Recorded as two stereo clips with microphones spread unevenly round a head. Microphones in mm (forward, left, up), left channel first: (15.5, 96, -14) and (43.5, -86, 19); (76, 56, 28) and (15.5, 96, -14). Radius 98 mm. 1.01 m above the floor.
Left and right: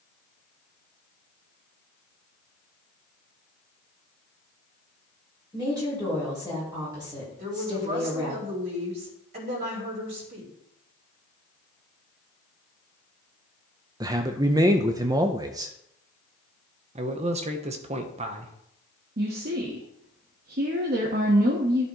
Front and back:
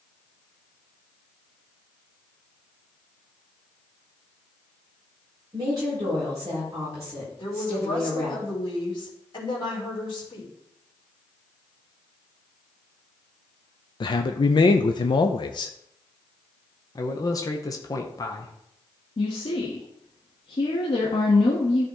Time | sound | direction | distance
5.5 | a woman speaking | 155° right | 5.5 m
7.4 | a woman speaking | 40° right | 4.5 m
14.0 | a man speaking | 10° right | 0.6 m
16.9 | a man speaking | 95° right | 0.8 m
19.2 | a woman speaking | 40° right | 1.3 m